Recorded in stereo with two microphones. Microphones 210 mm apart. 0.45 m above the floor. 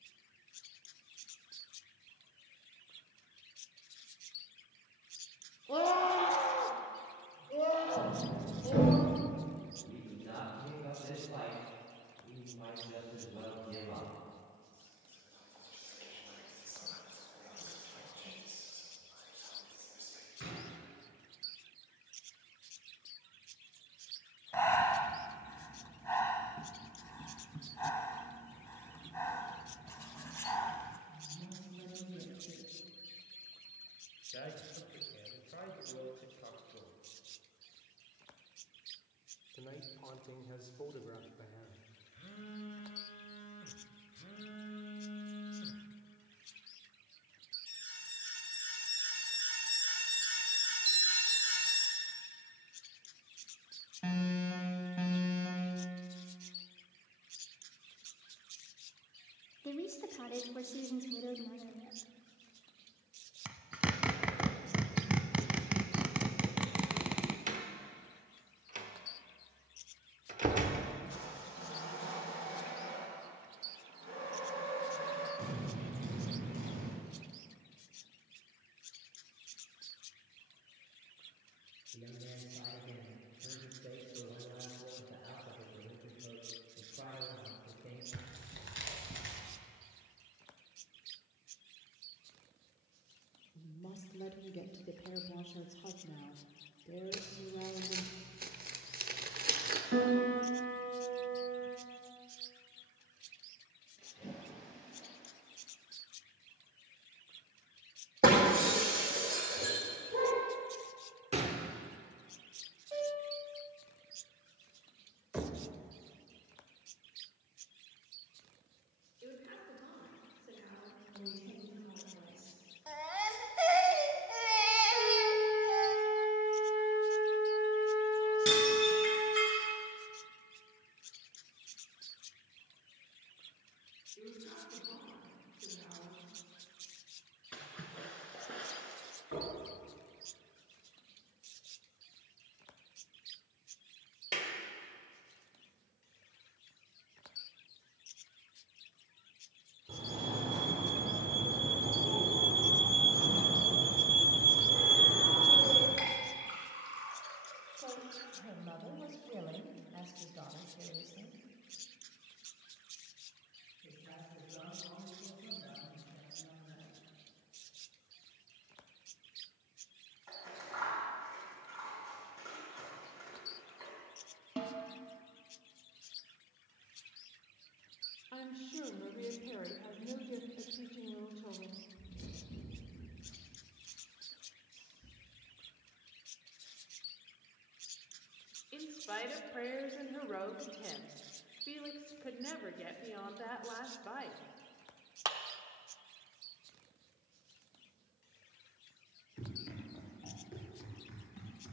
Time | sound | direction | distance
5.7 | a scream | 25° left (ahead or behind) | 0.9 m
8.0 | a sliding door | 60° left (ahead or behind) | 5 m
9.7 | a man speaking | 40° left (ahead or behind) | 6.5 m
14.7 | whispering | 10° right (ahead or behind) | 3 m
20.4 | a gunshot | 75° right (ahead or behind) | 2.5 m
24.5 | breathing | 15° left (ahead or behind) | 0.6 m
31.1 | a woman speaking | 10° right (ahead or behind) | 5 m
32.6 | an alarm clock | 10° left (ahead or behind) | 0.8 m
34.3 | a man speaking | 65° left (ahead or behind) | 1.8 m
39.5 | a man speaking | 25° left (ahead or behind) | 0.9 m
42.1 | a phone buzzing | 35° left (ahead or behind) | 0.9 m
47.7 | an alarm | 10° left (ahead or behind) | 1.8 m
50.9 | a chime | 45° left (ahead or behind) | 1.7 m
54.0 | an alarm | 5° left (ahead or behind) | 3 m
59.6 | a woman speaking | 15° left (ahead or behind) | 0.8 m
63.5 | a zipper | 5° right (ahead or behind) | 0.6 m
67.5 | a door slam | 40° right (ahead or behind) | 1.0 m
71.1 | sawing | 65° left (ahead or behind) | 4 m
75.4 | an explosion | 45° right (ahead or behind) | 2 m
81.9 | a man speaking | 45° right (ahead or behind) | 2.5 m
88.1 | tearing paper | 65° right (ahead or behind) | 1.7 m
93.5 | a woman speaking | 35° left (ahead or behind) | 0.8 m
97.1 | crumpling | 45° right (ahead or behind) | 0.8 m
99.9 | a piano | 80° right | 1.7 m
104.0 | a splash | 35° left (ahead or behind) | 6 m
108.2 | breaking glass | 45° right (ahead or behind) | 5 m
111.3 | a gunshot | 30° right (ahead or behind) | 1.1 m
112.9 | a piano | 15° right (ahead or behind) | 3 m
115.3 | knocking | 5° right (ahead or behind) | 1.3 m
119.2 | a woman speaking | 50° right (ahead or behind) | 1.9 m
121.1 | a woman speaking | 55° right (ahead or behind) | 4 m
122.9 | a baby crying | 5° right (ahead or behind) | 0.8 m
125.0 | a flute | 65° left (ahead or behind) | 2 m
128.4 | dishes clattering | 80° left | 3 m
134.2 | a woman speaking | 20° left (ahead or behind) | 5.5 m
137.5 | a splash | 5° left (ahead or behind) | 2 m
139.3 | knocking | 70° left (ahead or behind) | 3.5 m
144.3 | a clap | 35° right (ahead or behind) | 1.6 m
149.9 | a fire alarm | 30° right (ahead or behind) | 2.0 m
156.0 | a clink | 70° left (ahead or behind) | 3 m
157.8 | a woman speaking | 15° right (ahead or behind) | 1.7 m
163.8 | a man speaking | 60° left (ahead or behind) | 5.5 m
170.3 | scissors | 15° right (ahead or behind) | 4.5 m
174.6 | a snare drum | 5° right (ahead or behind) | 2.5 m
178.3 | a woman speaking | 30° left (ahead or behind) | 1.1 m
182.0 | chewing | 75° left (ahead or behind) | 4 m
188.7 | a woman speaking | 5° left (ahead or behind) | 1.0 m
195.2 | a clap | 15° right (ahead or behind) | 0.7 m
199.4 | running footsteps | 50° left (ahead or behind) | 6.5 m